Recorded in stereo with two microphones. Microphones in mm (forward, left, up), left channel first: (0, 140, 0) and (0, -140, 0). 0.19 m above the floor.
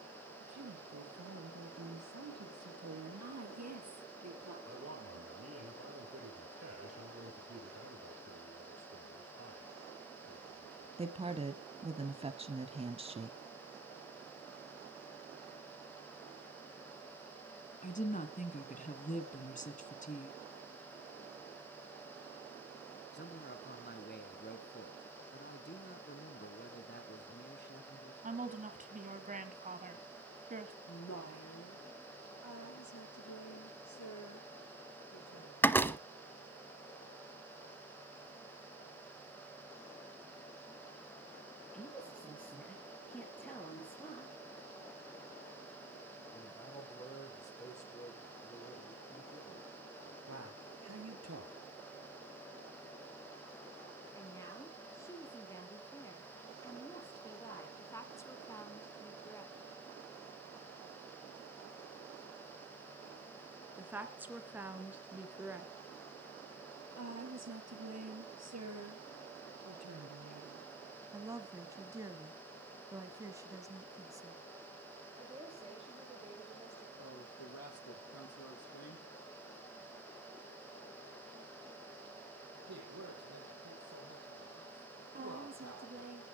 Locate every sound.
0.4 s a woman speaking: 65° right (ahead or behind), 6.5 m
3.2 s a woman speaking: 70° right (ahead or behind), 4.5 m
4.7 s a man speaking: 55° right (ahead or behind), 5.5 m
11.0 s a woman speaking: 20° right (ahead or behind), 1.1 m
17.8 s a woman speaking: 25° left (ahead or behind), 1.8 m
23.1 s a man speaking: 40° left (ahead or behind), 1.5 m
28.2 s a woman speaking: 30° right (ahead or behind), 1.8 m
30.9 s a woman speaking: 60° left (ahead or behind), 4 m
32.4 s a woman speaking: 80° left, 9.5 m
35.6 s a door slam: 10° left (ahead or behind), 0.7 m
41.7 s a woman speaking: 5° left (ahead or behind), 3.5 m
46.3 s a man speaking: 25° left (ahead or behind), 6 m
50.3 s a man speaking: 60° right (ahead or behind), 4 m
54.1 s a woman speaking: 10° left (ahead or behind), 4.5 m
57.8 s a woman speaking: 10° left (ahead or behind), 2.5 m
63.8 s a woman speaking: 5° right (ahead or behind), 2.5 m
67.0 s a woman speaking: 65° right (ahead or behind), 4.5 m
71.1 s a woman speaking: 10° right (ahead or behind), 1.3 m
75.2 s a woman speaking: 20° right (ahead or behind), 7.5 m
77.0 s a man speaking: 60° left (ahead or behind), 8 m
82.7 s a man speaking: 65° right (ahead or behind), 7 m
85.1 s a woman speaking: 30° right (ahead or behind), 5.5 m